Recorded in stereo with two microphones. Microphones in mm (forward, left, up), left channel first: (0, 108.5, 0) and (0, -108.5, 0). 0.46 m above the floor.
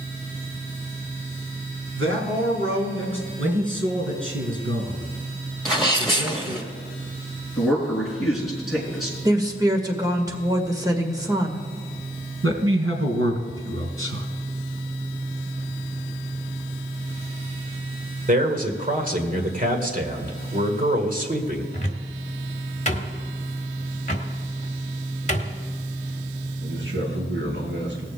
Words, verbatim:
That our road next. When he saw that she was gone, the worker refuses to take this. Their spirits are gone toward the setting sun. Let me have a word with you outside. There was a crossing near the cab stand where a girl was sweeping. Miss Shepherd, we are not asking.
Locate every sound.
1.9 s a man speaking: 65° right (ahead or behind), 4 m
3.4 s a man speaking: 70° right (ahead or behind), 5 m
5.7 s a sneeze: centre (ahead or behind), 1.4 m
7.6 s a man speaking: centre (ahead or behind), 5.5 m
9.2 s a woman speaking: 15° right (ahead or behind), 1.9 m
12.4 s a man speaking: 80° right, 3.5 m
18.3 s a man speaking: 40° right (ahead or behind), 1.8 m
21.7 s a cupboard door: 35° left (ahead or behind), 1.8 m
26.6 s a man speaking: 60° right (ahead or behind), 4 m